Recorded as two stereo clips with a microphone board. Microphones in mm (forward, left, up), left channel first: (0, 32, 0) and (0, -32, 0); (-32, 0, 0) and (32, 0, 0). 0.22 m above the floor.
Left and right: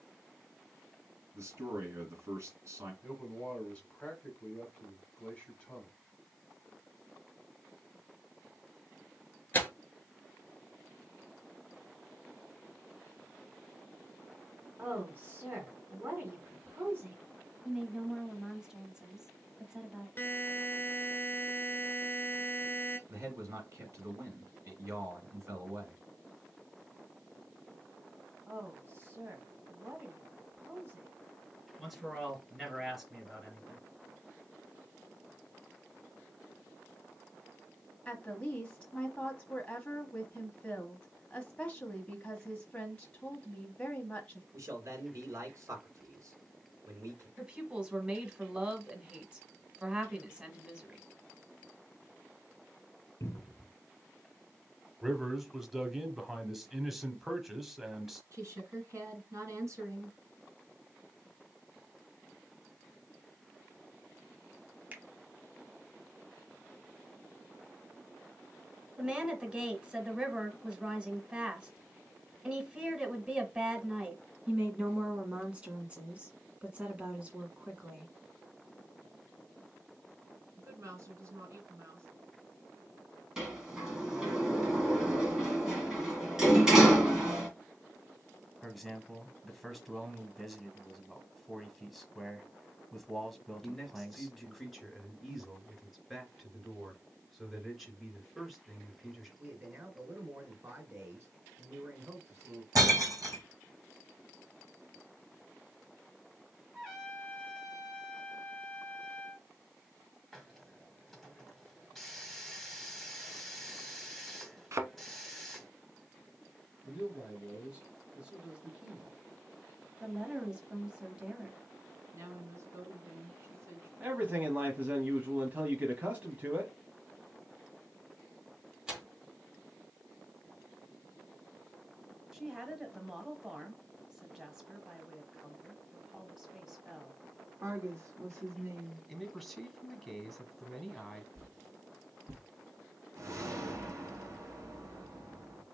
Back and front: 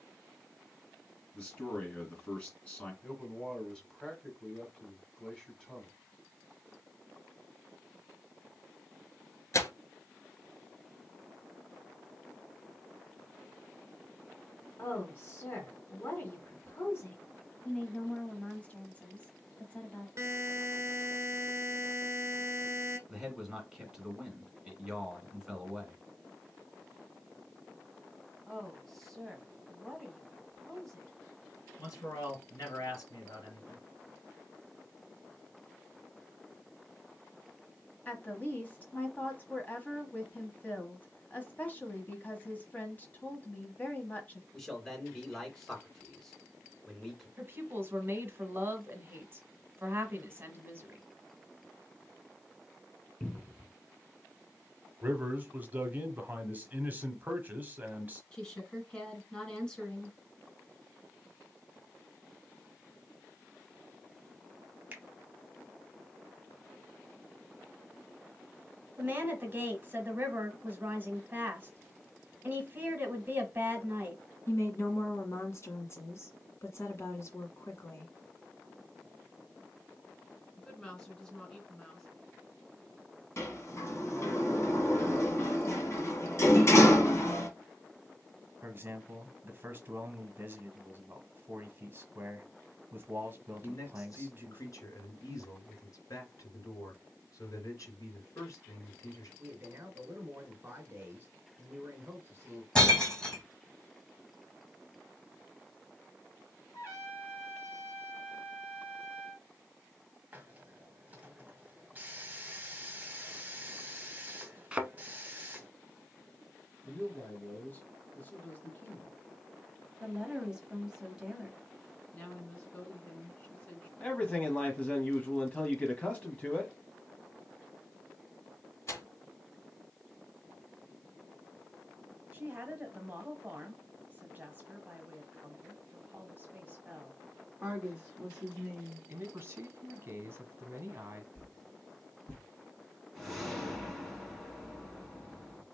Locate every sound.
1.3 s a man speaking: 115° right, 2.5 m
3.0 s a man speaking: 125° left, 1.7 m
9.5 s tearing paper: 150° left, 0.9 m
14.8 s a woman speaking: 135° right, 2 m
17.6 s a woman speaking: 155° right, 1.1 m
20.2 s a buzzer: 35° left, 0.6 m
23.1 s a man speaking: 80° right, 2 m
28.5 s a woman speaking: 95° right, 1.4 m
31.8 s a man speaking: straight behind, 2.5 m
38.0 s a woman speaking: 145° left, 1.1 m
44.5 s a man speaking: 105° right, 2.5 m
47.4 s a woman speaking: 25° right, 1.4 m
53.2 s a cupboard door: 110° left, 0.8 m
55.0 s a man speaking: 10° right, 1.0 m
58.3 s a woman speaking: 105° right, 2.5 m
64.9 s a finger snap: 45° right, 1.2 m
69.0 s a woman speaking: 30° right, 1.6 m
74.5 s a woman speaking: 155° right, 1.9 m
80.6 s a woman speaking: 105° right, 2.5 m
83.4 s a sliding door: 165° right, 1.9 m
88.6 s a man speaking: straight ahead, 1.4 m
93.6 s a man speaking: straight behind, 2.5 m
99.4 s a man speaking: 55° right, 1.8 m
102.8 s breaking glass: 100° right, 2.5 m
106.7 s a trumpet: 170° left, 2.5 m
110.3 s a hiss: 5° left, 1.6 m
114.7 s a thud: 70° right, 0.8 m
116.8 s a man speaking: 150° right, 1.4 m
120.0 s a woman speaking: 50° right, 0.9 m
122.1 s a woman speaking: 120° right, 2.5 m
124.0 s a man speaking: 130° right, 1.2 m
128.9 s tearing paper: 165° right, 2.5 m
132.3 s a woman speaking: 20° right, 1.5 m
137.6 s a woman speaking: 75° right, 1.7 m
139.1 s a man speaking: 5° left, 1.2 m
141.3 s a whoosh: 115° right, 2.5 m
143.2 s a whoosh: 90° right, 1.9 m